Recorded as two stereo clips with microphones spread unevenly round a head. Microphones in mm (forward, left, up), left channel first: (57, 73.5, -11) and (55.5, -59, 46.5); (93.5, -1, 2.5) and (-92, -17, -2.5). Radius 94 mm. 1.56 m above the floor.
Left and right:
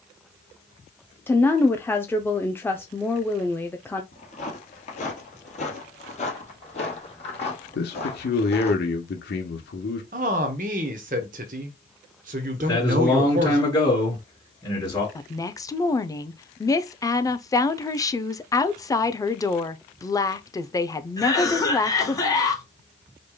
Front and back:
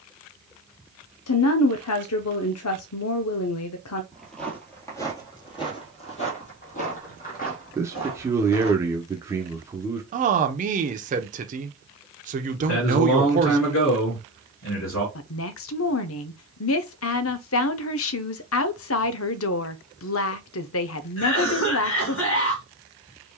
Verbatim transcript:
To none would Hasdrubal entrust more willingly the con- This peculiarity of the dream of pollution. Ah, me, said Titty. So you don't that know That is a long your time ago, and it is all. But next morning, Miss Anna found her shoes outside her door, blacked as they had never been blacked before.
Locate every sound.
1.3 s a woman speaking: 15° left, 0.5 m
4.1 s footsteps: 90° left, 1.6 m; by 8.8 s 35° left, 3.5 m
7.8 s a man speaking: 110° left, 0.8 m
10.1 s a man speaking: 125° right, 0.8 m
12.6 s a man speaking: 20° left, 3 m
15.2 s a woman speaking: 25° left, 0.6 m
21.2 s a cough: 25° left, 2 m